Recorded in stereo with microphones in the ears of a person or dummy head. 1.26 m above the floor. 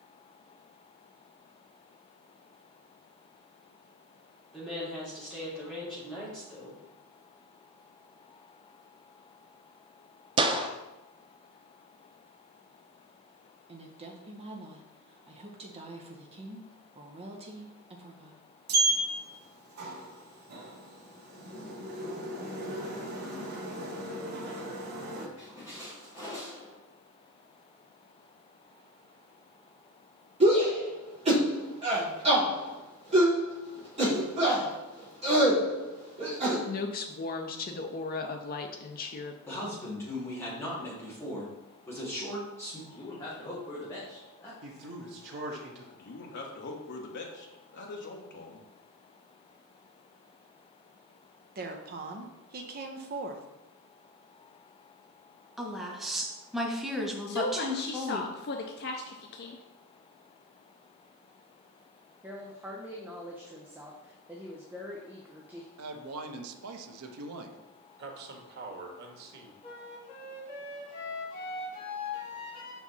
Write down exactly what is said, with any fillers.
The man has to stay at the ranch at nights, though. And if death be my lot, I hope to die for the king, for royalty, and for God. Noakes warmed to the aura of light and cheer. The husband, whom we had not met before, was a short, smooth. You will have to hope we're the best. He threw his charge into. You will have to hope we're the best. That is all, Tom. Thereupon he came forth. Alas, my fears were but too much she saw before the catastrophe came. Harold hardly acknowledged to himself that he was very eager to add wine and spices if you like. Have some power unseen.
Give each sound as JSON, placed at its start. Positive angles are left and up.
{"t": 4.5, "sound": "a woman speaking", "side_deg": 0, "distance_m": 3.5}
{"t": 10.4, "sound": "a gunshot", "side_deg": -25, "distance_m": 0.5}
{"t": 13.7, "sound": "a woman speaking", "side_deg": -30, "distance_m": 0.7}
{"t": 18.7, "sound": "a sliding door", "side_deg": -55, "distance_m": 1.1}
{"t": 25.4, "sound": "a splash", "side_deg": -20, "distance_m": 3.5}
{"t": 30.4, "sound": "a shout", "side_deg": -35, "distance_m": 3.5}
{"t": 36.7, "sound": "a woman speaking", "side_deg": 35, "distance_m": 0.6}
{"t": 39.5, "sound": "a man speaking", "side_deg": 10, "distance_m": 2.5}
{"t": 42.9, "sound": "a man speaking", "side_deg": 15, "distance_m": 1.9}
{"t": 44.6, "sound": "a man speaking", "side_deg": -50, "distance_m": 0.9}
{"t": 46.0, "sound": "a man speaking", "side_deg": 55, "distance_m": 1.2}
{"t": 51.5, "sound": "a woman speaking", "side_deg": -50, "distance_m": 0.7}
{"t": 55.6, "sound": "a woman speaking", "side_deg": 0, "distance_m": 0.9}
{"t": 57.3, "sound": "a woman speaking", "side_deg": 40, "distance_m": 0.6}
{"t": 62.2, "sound": "a woman speaking", "side_deg": -10, "distance_m": 0.7}
{"t": 65.8, "sound": "a man speaking", "side_deg": -80, "distance_m": 0.9}
{"t": 68.0, "sound": "a man speaking", "side_deg": -50, "distance_m": 1.3}
{"t": 69.6, "sound": "a flute", "side_deg": 35, "distance_m": 2.5}